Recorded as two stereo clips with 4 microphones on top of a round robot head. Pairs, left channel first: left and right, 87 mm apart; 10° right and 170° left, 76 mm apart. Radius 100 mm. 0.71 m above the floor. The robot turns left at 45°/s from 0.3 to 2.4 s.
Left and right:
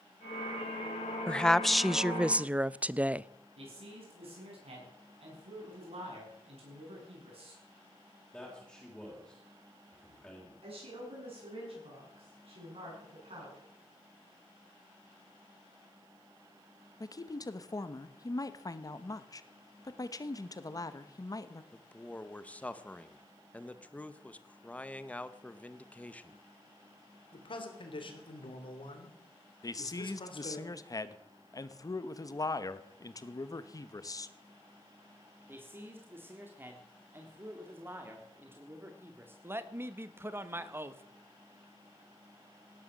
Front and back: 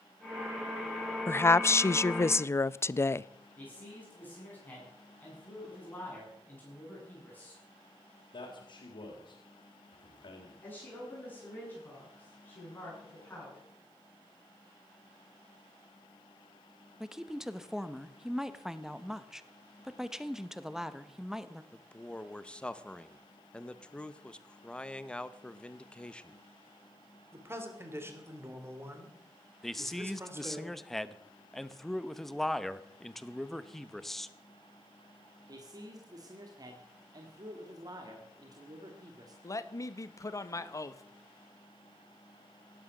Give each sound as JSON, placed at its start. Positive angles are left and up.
{"t": 1.3, "sound": "a woman speaking", "azimuth_deg": 20, "distance_m": 0.5}
{"t": 3.6, "sound": "a man speaking", "azimuth_deg": -85, "distance_m": 7.5}
{"t": 8.3, "sound": "a man speaking", "azimuth_deg": 5, "distance_m": 4.0}
{"t": 10.6, "sound": "a woman speaking", "azimuth_deg": -80, "distance_m": 9.5}
{"t": 17.0, "sound": "a woman speaking", "azimuth_deg": 85, "distance_m": 1.3}
{"t": 21.7, "sound": "a man speaking", "azimuth_deg": 45, "distance_m": 1.1}
{"t": 27.3, "sound": "a man speaking", "azimuth_deg": 110, "distance_m": 3.5}
{"t": 29.6, "sound": "a man speaking", "azimuth_deg": 75, "distance_m": 1.1}
{"t": 35.5, "sound": "a man speaking", "azimuth_deg": -155, "distance_m": 2.0}
{"t": 39.4, "sound": "a man speaking", "azimuth_deg": -35, "distance_m": 1.3}